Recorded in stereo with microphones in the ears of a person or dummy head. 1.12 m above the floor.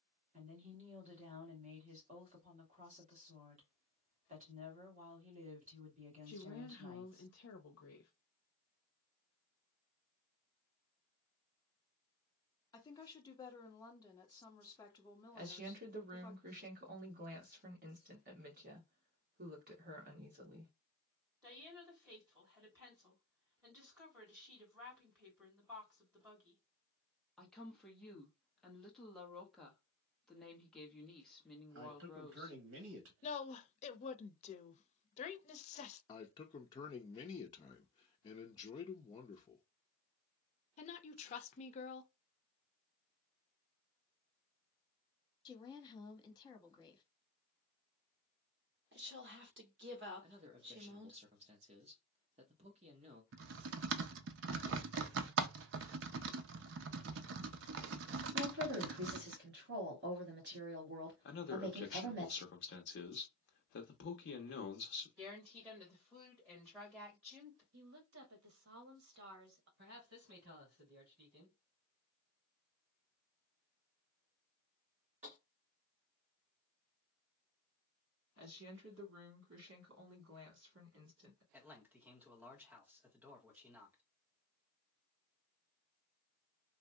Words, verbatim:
And then he kneeled down and made his oath upon the cross of the sword, that never while he lived he would be against her knights. She ran home in terrible grief. I think I should do better in London at some respectable milliner's. As she entered the room, Grushenka only glanced for an instant at Mitya, who looked at her uneasily. Diana the Faithful had a pencil and discovered a sheet of wrapping paper in the box of the buggy. I come for you and little La Roca, the name he gave Eunice, meaning Wild Rose. I took him turning many a time. No, it wouldn't do. There ain't necessity. I took him turning many a time and enjoyed him wonderful. Cannot you trust me, girl? She ran home in terrible grief. I shall have to give up. Another objectionable circumstance is that the Pokian know. No further increases his control over the material world. Another objectionable circumstance is that the Pokian knowns guaranteed under the Food and Drug Act. June. He looked up at the solemn stars. Perhaps this may tell us, said the Archdeacon. As she entered the room, Grushenka only glanced for an instant. At length he came to a large house, at the door of which he knocked.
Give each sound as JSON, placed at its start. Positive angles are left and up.
{"t": 0.3, "sound": "a woman speaking", "side_deg": -40, "distance_m": 2.0}
{"t": 6.3, "sound": "a woman speaking", "side_deg": 75, "distance_m": 0.9}
{"t": 12.7, "sound": "a woman speaking", "side_deg": 20, "distance_m": 1.2}
{"t": 15.3, "sound": "a woman speaking", "side_deg": -50, "distance_m": 1.3}
{"t": 21.4, "sound": "a woman speaking", "side_deg": -10, "distance_m": 2.5}
{"t": 27.4, "sound": "a woman speaking", "side_deg": 0, "distance_m": 1.3}
{"t": 31.8, "sound": "a man speaking", "side_deg": -65, "distance_m": 0.9}
{"t": 33.2, "sound": "a woman speaking", "side_deg": 40, "distance_m": 0.6}
{"t": 36.1, "sound": "a man speaking", "side_deg": 25, "distance_m": 0.5}
{"t": 40.8, "sound": "a woman speaking", "side_deg": 40, "distance_m": 0.6}
{"t": 45.5, "sound": "a woman speaking", "side_deg": 25, "distance_m": 0.8}
{"t": 48.9, "sound": "a woman speaking", "side_deg": -50, "distance_m": 1.0}
{"t": 50.2, "sound": "a man speaking", "side_deg": -25, "distance_m": 0.8}
{"t": 53.3, "sound": "typing on a keyboard", "side_deg": -70, "distance_m": 0.5}
{"t": 58.3, "sound": "a woman speaking", "side_deg": -65, "distance_m": 2.0}
{"t": 61.2, "sound": "a man speaking", "side_deg": 55, "distance_m": 1.1}
{"t": 65.2, "sound": "a woman speaking", "side_deg": 0, "distance_m": 2.0}
{"t": 67.7, "sound": "a woman speaking", "side_deg": -70, "distance_m": 1.3}
{"t": 69.8, "sound": "a man speaking", "side_deg": -55, "distance_m": 2.0}
{"t": 75.2, "sound": "tapping", "side_deg": -40, "distance_m": 1.6}
{"t": 78.4, "sound": "a woman speaking", "side_deg": -65, "distance_m": 1.8}
{"t": 81.5, "sound": "a man speaking", "side_deg": -10, "distance_m": 1.3}